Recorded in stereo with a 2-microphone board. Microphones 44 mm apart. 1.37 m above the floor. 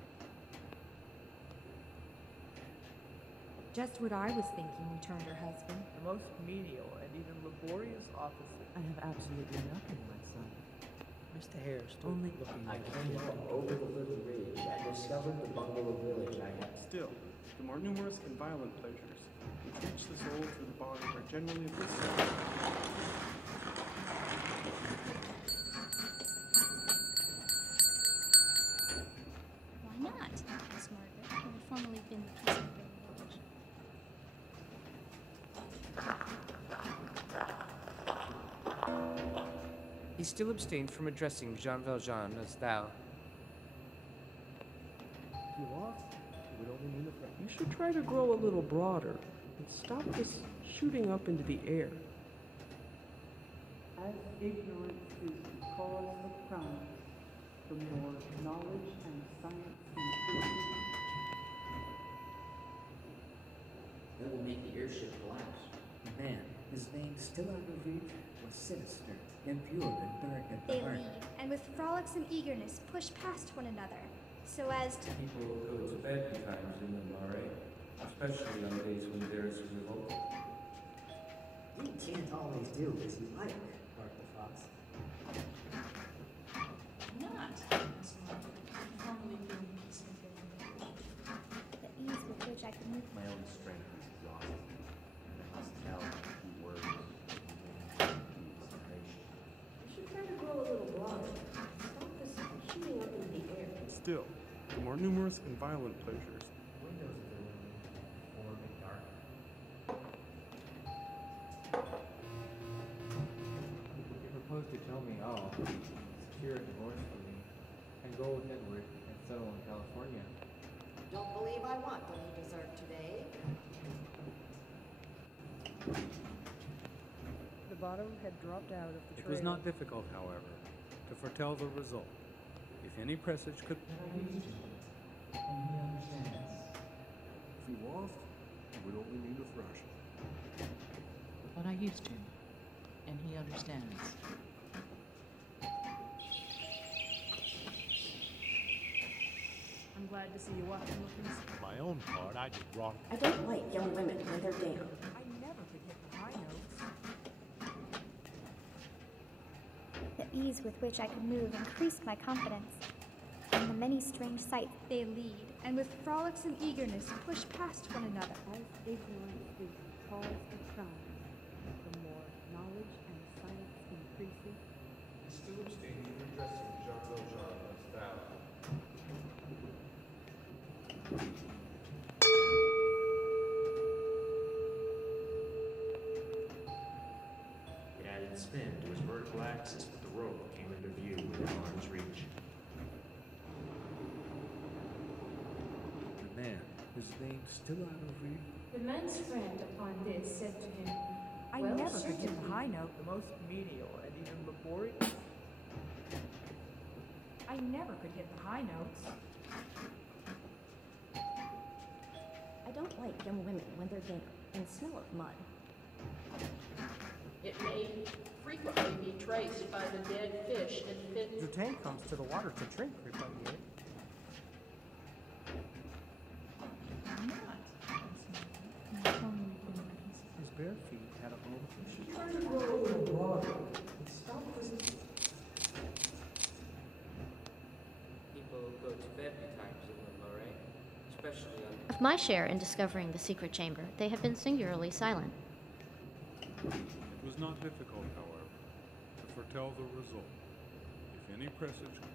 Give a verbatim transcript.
Just what I was thinking, returned her husband. The most menial and even laborious offices. I have absolutely nothing, my son. Mister Hare stood only looking. I came over the little ridge and discovered the bungalow village I had. Still, the more numerous and violent pleasures which reach the soul through the body are generally of this sort. Why not? Asked Margaret, who had formerly been the peacekeeper. He still abstained from addressing Jean Valjean as thou. You off? It would only mean a friend. You should try to grow a little broader and stop this shooting up into the air. As ignorance is the cause of crime, the more knowledge and science increase. That will make the airship collapse. Man, his name still out of reach, was sinister, impure and dark at the heart. They leave, and with frolicsome eagerness push past one another, so as to... People go to bed betimes in the Marais, especially on days when there is a revolt. You can't always do as you like, barked the fox. Not, formerly been peacemaker. The ease with which I could move my own strength is exhausted, and I must tell you words. Still, the more numerous and violent pleasures. Windows of the room form in dark. You propose to tell me all, secure a divorce for me, and go with Edward and settle in California. Don't believe I want any dessert today. The bottom had dropped out of the trail. It was not difficult, however, to foretell the result. If any presage could... And he understands. If he lost, it would only mean a thrashing. But I used to, and he understands. I'm glad to see you walking with us. For my own part, I just rock. I don't like young women when they're down. I never could hit the high notes. The ease with which I could move increased my confidence. And the many strange sights they lead, and with frolicsome eagerness push past one another. As ignorance is the cause of crime, the more knowledge and science increases. Still abstaining from addressing Jean Valjean as thou. It added spin to his vertical axis, but the rope came into view within arm's reach. The man, his name still out of reach. The man's friend upon this said to him, I well, never could hit the high note. The most menial and even laborious. I never could hit the high notes. I don't like young women when they're damp and smell of mud. It may frequently be traced by the dead fish and fins. Zutang comes to the water to drink, replied the His bare feet had a home. She tried to grow a little broader and stop visiting. People go to bed betimes in the Marais, especially on... Of my share in discovering the secret chamber, they have been singularly silent. It was not difficult, however, to foretell the result. If any presage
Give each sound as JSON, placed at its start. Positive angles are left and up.
{"t": 3.7, "sound": "a woman speaking", "side_deg": -20, "distance_m": 1.3}
{"t": 6.0, "sound": "a woman speaking", "side_deg": -45, "distance_m": 1.2}
{"t": 8.8, "sound": "a woman speaking", "side_deg": -45, "distance_m": 0.8}
{"t": 11.3, "sound": "a man speaking", "side_deg": 5, "distance_m": 0.8}
{"t": 12.7, "sound": "a man speaking", "side_deg": 40, "distance_m": 4.5}
{"t": 16.8, "sound": "a man speaking", "side_deg": 40, "distance_m": 2.0}
{"t": 21.7, "sound": "crumpling", "side_deg": -80, "distance_m": 6.5}
{"t": 25.5, "sound": "a bell", "side_deg": -10, "distance_m": 1.0}
{"t": 29.8, "sound": "a woman speaking", "side_deg": -10, "distance_m": 0.8}
{"t": 36.0, "sound": "running footsteps", "side_deg": 20, "distance_m": 1.4}
{"t": 38.9, "sound": "a guitar", "side_deg": -65, "distance_m": 1.5}
{"t": 40.2, "sound": "a man speaking", "side_deg": -10, "distance_m": 0.6}
{"t": 45.5, "sound": "a man speaking", "side_deg": -40, "distance_m": 1.2}
{"t": 47.4, "sound": "a woman speaking", "side_deg": -40, "distance_m": 1.1}
{"t": 54.0, "sound": "a woman speaking", "side_deg": -40, "distance_m": 2.5}
{"t": 60.0, "sound": "a trumpet", "side_deg": 25, "distance_m": 1.1}
{"t": 64.2, "sound": "a man speaking", "side_deg": -80, "distance_m": 3.5}
{"t": 66.0, "sound": "a man speaking", "side_deg": -75, "distance_m": 2.5}
{"t": 70.7, "sound": "a woman speaking", "side_deg": -15, "distance_m": 1.5}
{"t": 75.2, "sound": "a man speaking", "side_deg": -90, "distance_m": 8.0}
{"t": 81.8, "sound": "a man speaking", "side_deg": -75, "distance_m": 4.5}
{"t": 87.0, "sound": "a woman speaking", "side_deg": -15, "distance_m": 5.0}
{"t": 91.8, "sound": "a woman speaking", "side_deg": 45, "distance_m": 1.8}
{"t": 93.1, "sound": "a man speaking", "side_deg": 10, "distance_m": 3.0}
{"t": 99.8, "sound": "a woman speaking", "side_deg": -35, "distance_m": 5.0}
{"t": 103.9, "sound": "a man speaking", "side_deg": -55, "distance_m": 0.9}
{"t": 106.7, "sound": "a man speaking", "side_deg": -60, "distance_m": 6.5}
{"t": 109.9, "sound": "a clink", "side_deg": 0, "distance_m": 1.3}
{"t": 112.2, "sound": "an alarm", "side_deg": -35, "distance_m": 6.0}
{"t": 114.2, "sound": "a man speaking", "side_deg": 60, "distance_m": 1.8}
{"t": 121.1, "sound": "a woman speaking", "side_deg": 0, "distance_m": 4.0}
{"t": 127.7, "sound": "a woman speaking", "side_deg": 50, "distance_m": 0.7}
{"t": 129.2, "sound": "a man speaking", "side_deg": 60, "distance_m": 0.7}
{"t": 133.9, "sound": "a woman speaking", "side_deg": -70, "distance_m": 5.5}
{"t": 137.6, "sound": "a man speaking", "side_deg": -65, "distance_m": 1.9}
{"t": 141.6, "sound": "a woman speaking", "side_deg": 25, "distance_m": 1.2}
{"t": 146.2, "sound": "a bird", "side_deg": 65, "distance_m": 3.0}
{"t": 149.9, "sound": "a woman speaking", "side_deg": -75, "distance_m": 1.4}
{"t": 151.5, "sound": "a man speaking", "side_deg": -20, "distance_m": 0.5}
{"t": 153.1, "sound": "a woman speaking", "side_deg": 40, "distance_m": 3.5}
{"t": 155.1, "sound": "a woman speaking", "side_deg": 70, "distance_m": 1.2}
{"t": 160.2, "sound": "a woman speaking", "side_deg": 55, "distance_m": 0.9}
{"t": 164.9, "sound": "a woman speaking", "side_deg": -20, "distance_m": 0.9}
{"t": 168.5, "sound": "a woman speaking", "side_deg": -45, "distance_m": 1.2}
{"t": 175.2, "sound": "a man speaking", "side_deg": -20, "distance_m": 5.5}
{"t": 182.2, "sound": "a bell", "side_deg": 65, "distance_m": 2.0}
{"t": 188.0, "sound": "a man speaking", "side_deg": -10, "distance_m": 3.5}
{"t": 193.4, "sound": "boiling", "side_deg": -25, "distance_m": 6.0}
{"t": 196.2, "sound": "a man speaking", "side_deg": 45, "distance_m": 1.5}
{"t": 198.7, "sound": "a woman speaking", "side_deg": -45, "distance_m": 6.5}
{"t": 201.5, "sound": "a woman speaking", "side_deg": 65, "distance_m": 0.7}
{"t": 203.0, "sound": "a woman speaking", "side_deg": 55, "distance_m": 1.6}
{"t": 205.0, "sound": "a snare drum", "side_deg": 35, "distance_m": 0.9}
{"t": 207.5, "sound": "a woman speaking", "side_deg": -25, "distance_m": 3.0}
{"t": 212.7, "sound": "a woman speaking", "side_deg": -10, "distance_m": 1.2}
{"t": 217.4, "sound": "a woman speaking", "side_deg": 30, "distance_m": 5.0}
{"t": 221.4, "sound": "a man speaking", "side_deg": -80, "distance_m": 1.1}
{"t": 227.0, "sound": "a woman speaking", "side_deg": -50, "distance_m": 1.9}
{"t": 230.4, "sound": "a man speaking", "side_deg": -50, "distance_m": 1.5}
{"t": 231.8, "sound": "a woman speaking", "side_deg": -70, "distance_m": 9.0}
{"t": 234.8, "sound": "a camera shutter", "side_deg": -35, "distance_m": 0.6}
{"t": 238.3, "sound": "a man speaking", "side_deg": 15, "distance_m": 5.5}
{"t": 241.9, "sound": "a woman speaking", "side_deg": -20, "distance_m": 0.7}
{"t": 247.1, "sound": "a man speaking", "side_deg": -50, "distance_m": 1.1}